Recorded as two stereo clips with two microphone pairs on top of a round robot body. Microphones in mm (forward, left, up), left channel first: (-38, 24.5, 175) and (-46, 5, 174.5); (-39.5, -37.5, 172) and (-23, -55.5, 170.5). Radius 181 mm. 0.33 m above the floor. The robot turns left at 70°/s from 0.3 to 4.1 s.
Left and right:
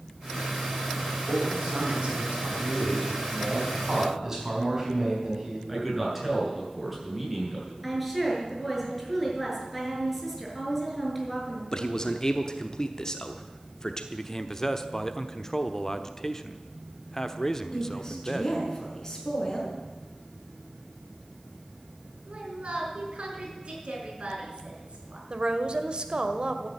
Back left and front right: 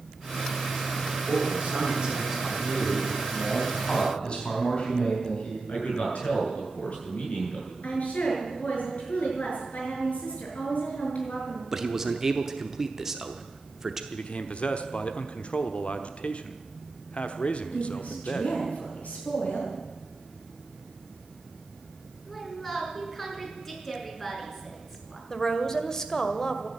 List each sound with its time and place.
1.3 s a man speaking: 40° right, 5.5 m; by 3.2 s 175° right, 5.5 m
3.3 s a man speaking: 125° right, 5 m; by 5.6 s straight behind, 5 m
5.7 s a man speaking: 160° left, 8.5 m
7.8 s a woman speaking: 155° left, 6.5 m
11.7 s a man speaking: 15° left, 1.2 m
14.1 s a man speaking: 130° left, 1.3 m
17.7 s a woman speaking: 130° left, 6 m
22.3 s a woman speaking: 145° right, 6 m
25.3 s a woman speaking: 155° right, 2.0 m